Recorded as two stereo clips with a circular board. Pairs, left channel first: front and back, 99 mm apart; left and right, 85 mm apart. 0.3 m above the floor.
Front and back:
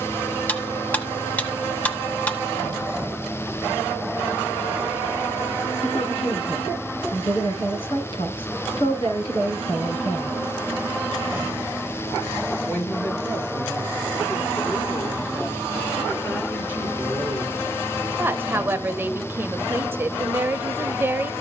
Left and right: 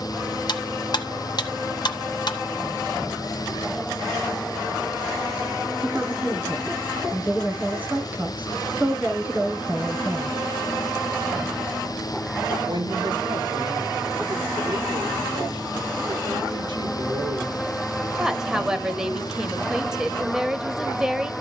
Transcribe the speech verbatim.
Until the whole site tops, go down to go fair fair. When did this But, however, they became acquainted, the marriage was a very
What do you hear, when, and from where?
0.5 s cutlery clinking: 75° left, 1.0 m
5.8 s a woman speaking: 20° right, 3.5 m
12.7 s a woman speaking: 70° right, 5.5 m
18.2 s a woman speaking: 165° right, 1.1 m